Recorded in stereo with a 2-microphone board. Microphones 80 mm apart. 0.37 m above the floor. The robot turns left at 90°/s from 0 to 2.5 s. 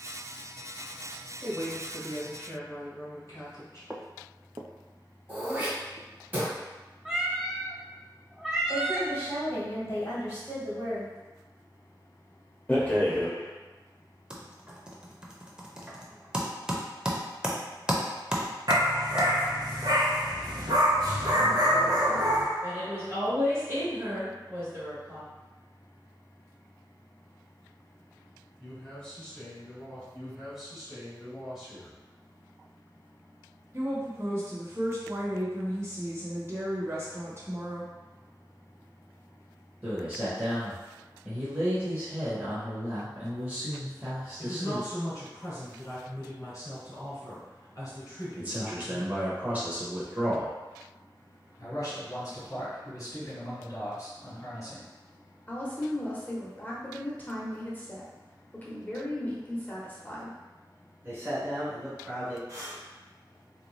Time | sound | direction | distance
1.4 | a woman speaking | 150° left | 1.7 m
3.9 | footsteps | 15° right (ahead or behind) | 0.6 m
5.3 | throat clearing | 20° right (ahead or behind) | 1.5 m
7.0 | a cat meowing | 10° right (ahead or behind) | 0.6 m
8.7 | a woman speaking | 45° left (ahead or behind) | 1.9 m
12.7 | a rattle | 20° left (ahead or behind) | 1.0 m
14.3 | typing on a keyboard | 10° right (ahead or behind) | 0.6 m
18.7 | a dog barking | 55° right (ahead or behind) | 0.9 m
22.6 | a woman speaking | 30° right (ahead or behind) | 1.6 m
28.6 | a man speaking | 10° left (ahead or behind) | 1.4 m
30.1 | a man speaking | 5° right (ahead or behind) | 1.7 m
33.7 | a woman speaking | 30° right (ahead or behind) | 0.9 m
39.8 | a man speaking | 15° right (ahead or behind) | 1.1 m
44.4 | a woman speaking | 45° left (ahead or behind) | 2.0 m
48.4 | a man speaking | 20° right (ahead or behind) | 1.0 m
51.6 | a man speaking | 45° left (ahead or behind) | 1.8 m
55.5 | a woman speaking | 20° left (ahead or behind) | 0.8 m
61.0 | a man speaking | 30° right (ahead or behind) | 1.6 m
62.5 | breathing | 45° right (ahead or behind) | 0.9 m